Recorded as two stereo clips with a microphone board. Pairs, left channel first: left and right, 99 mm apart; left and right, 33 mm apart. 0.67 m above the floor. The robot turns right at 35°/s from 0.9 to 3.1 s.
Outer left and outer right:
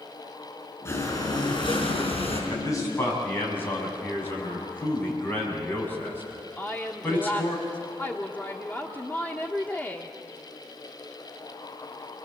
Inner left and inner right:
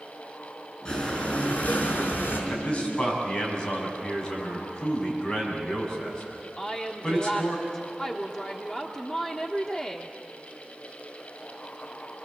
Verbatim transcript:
At this spot, the Amazon appears under a truly grandiose aspect. I am but glad. It's more... I will drive you out in mine every day.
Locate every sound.
0.8 s breathing: 30° left, 6 m; by 2.4 s 85° left, 6 m
2.5 s a man speaking: 40° left (ahead or behind), 6.5 m; by 7.6 s 20° left (ahead or behind), 6.5 m
6.6 s a woman speaking: 10° left (ahead or behind), 1.6 m